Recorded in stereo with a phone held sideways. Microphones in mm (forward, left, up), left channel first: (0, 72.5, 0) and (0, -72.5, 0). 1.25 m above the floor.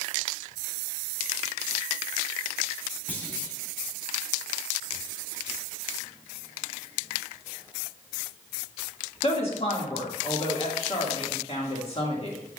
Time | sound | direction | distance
3.1 | a clunk | 10° left (ahead or behind) | 3.5 m
9.2 | a woman speaking | 45° left (ahead or behind) | 2 m